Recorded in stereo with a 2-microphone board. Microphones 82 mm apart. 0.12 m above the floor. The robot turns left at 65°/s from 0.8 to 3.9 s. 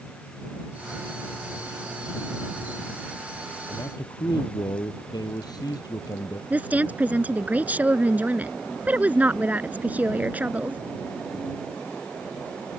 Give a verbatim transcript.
That's a cool way they were seized with them. This dance presented a great show of enjoyment, but it was not without its peculiar troubles.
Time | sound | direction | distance
3.7 | a man speaking | 45° left (ahead or behind) | ?
6.5 | a woman speaking | 20° right (ahead or behind) | ?